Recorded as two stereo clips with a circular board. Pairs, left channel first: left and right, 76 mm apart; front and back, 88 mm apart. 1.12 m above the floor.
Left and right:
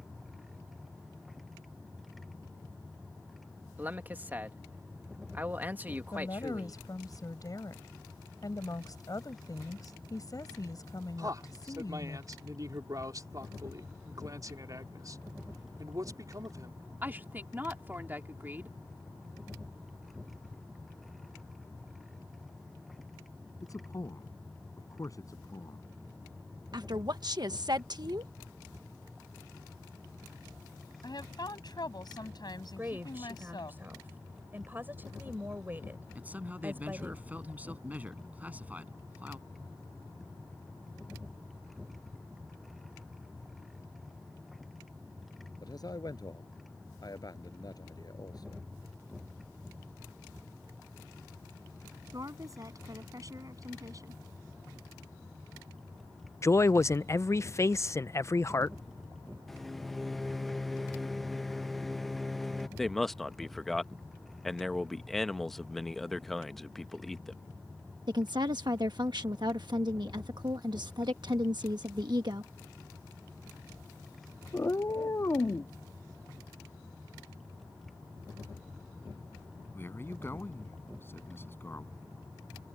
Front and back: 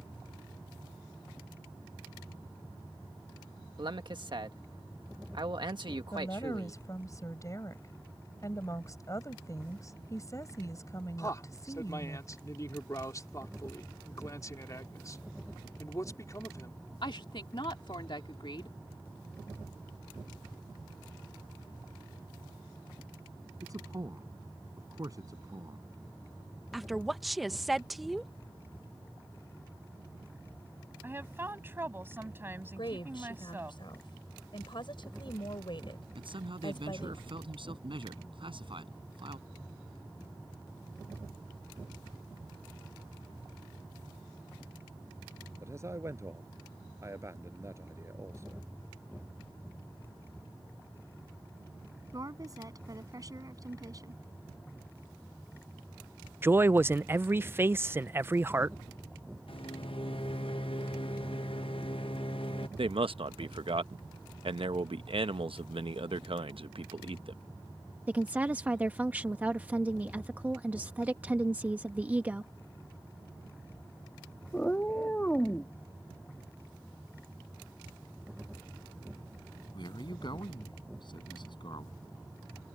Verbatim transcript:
Lemachus said, I will answer you quite truly. The letter is from Sir Derek, and amongst other things, he says he is coming ha, up to see said you. my aunt, knitting her brows thoughtfully and glancing at Agnes. And what's become of him? I should think not, Thorndyke agreed. It's a poem. Of course it's a poem. After what she has said to you? I have found trouble sometimes in Grave, keeping myself. And positively more weighted. And somehow the adventurer the... felt himself measured, classified, filed. But as I went on, I abandoned that idea also. Nor beset by the pressure of temptation. Joy was in every face and every heart. They must not be forgotten, and there will be animals of many other kinds if people eat them. They can satisfy their function without offending the ethical and aesthetic tendencies of the ego. Ooh. Where are you going? Said Missus Garland.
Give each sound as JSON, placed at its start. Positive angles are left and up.
{"t": 3.8, "sound": "a man speaking", "azimuth_deg": -155}
{"t": 6.1, "sound": "a woman speaking", "azimuth_deg": 50}
{"t": 11.2, "sound": "a man speaking", "azimuth_deg": -50}
{"t": 17.0, "sound": "a woman speaking", "azimuth_deg": -25}
{"t": 23.6, "sound": "a man speaking", "azimuth_deg": 130}
{"t": 26.7, "sound": "a woman speaking", "azimuth_deg": -90}
{"t": 31.0, "sound": "a woman speaking", "azimuth_deg": 115}
{"t": 32.8, "sound": "a woman speaking", "azimuth_deg": -25}
{"t": 36.1, "sound": "a man speaking", "azimuth_deg": -160}
{"t": 45.6, "sound": "a man speaking", "azimuth_deg": 120}
{"t": 52.1, "sound": "a woman speaking", "azimuth_deg": -130}
{"t": 56.4, "sound": "a man speaking", "azimuth_deg": 125}
{"t": 59.5, "sound": "a microwave", "azimuth_deg": 0}
{"t": 62.8, "sound": "a man speaking", "azimuth_deg": 175}
{"t": 68.1, "sound": "a woman speaking", "azimuth_deg": -110}
{"t": 74.5, "sound": "a cat meowing", "azimuth_deg": 65}
{"t": 79.7, "sound": "a man speaking", "azimuth_deg": 30}